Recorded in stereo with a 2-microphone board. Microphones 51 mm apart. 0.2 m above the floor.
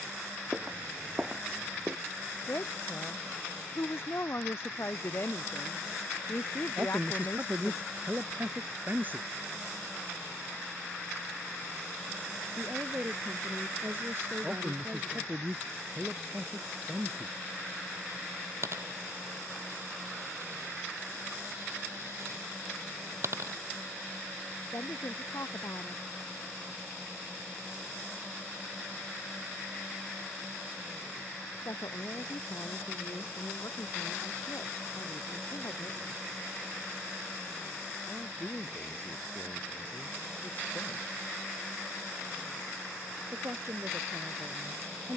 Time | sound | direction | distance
0.5 | footsteps | 25° right (ahead or behind) | ?
2.4 | a woman speaking | 45° left (ahead or behind) | ?
6.8 | a man speaking | 35° right (ahead or behind) | ?
12.6 | a woman speaking | 45° right (ahead or behind) | ?
14.4 | a man speaking | 35° right (ahead or behind) | ?
18.6 | a dropped coin | 55° right (ahead or behind) | ?
24.7 | a woman speaking | 60° left (ahead or behind) | ?
31.6 | a woman speaking | 85° left | ?
38.1 | a man speaking | 35° left (ahead or behind) | ?
43.3 | a woman speaking | 60° right (ahead or behind) | ?